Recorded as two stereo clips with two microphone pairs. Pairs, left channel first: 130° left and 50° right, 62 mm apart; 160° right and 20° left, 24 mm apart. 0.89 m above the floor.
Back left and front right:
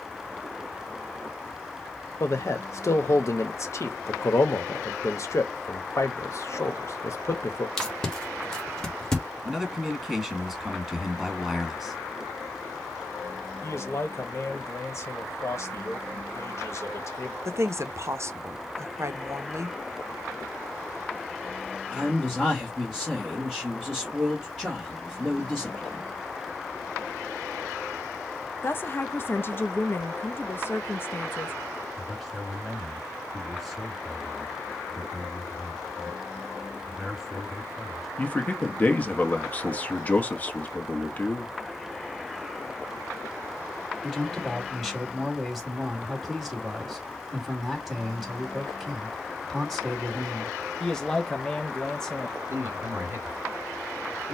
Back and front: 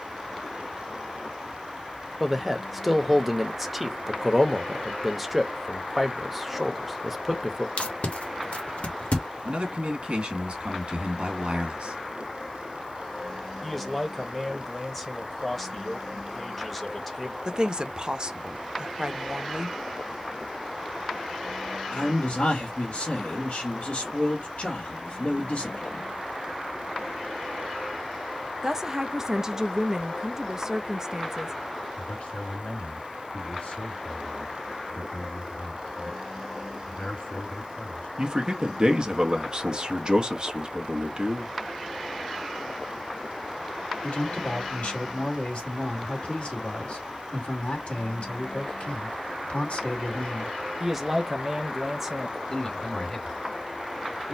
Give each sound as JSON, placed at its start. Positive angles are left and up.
{"t": 2.2, "sound": "a man speaking", "azimuth_deg": 110, "distance_m": 1.0}
{"t": 7.8, "sound": "tape being pulled", "azimuth_deg": -150, "distance_m": 1.1}
{"t": 9.4, "sound": "a man speaking", "azimuth_deg": 40, "distance_m": 2.0}
{"t": 13.6, "sound": "a man speaking", "azimuth_deg": 120, "distance_m": 1.1}
{"t": 17.4, "sound": "a woman speaking", "azimuth_deg": -20, "distance_m": 0.6}
{"t": 21.9, "sound": "a man speaking", "azimuth_deg": -140, "distance_m": 1.3}
{"t": 28.6, "sound": "a woman speaking", "azimuth_deg": 90, "distance_m": 0.5}
{"t": 32.0, "sound": "a man speaking", "azimuth_deg": -140, "distance_m": 2.5}
{"t": 38.2, "sound": "a man speaking", "azimuth_deg": 70, "distance_m": 0.8}
{"t": 44.0, "sound": "a man speaking", "azimuth_deg": -140, "distance_m": 2.0}
{"t": 50.8, "sound": "a man speaking", "azimuth_deg": 75, "distance_m": 0.6}
{"t": 52.5, "sound": "a man speaking", "azimuth_deg": -100, "distance_m": 2.0}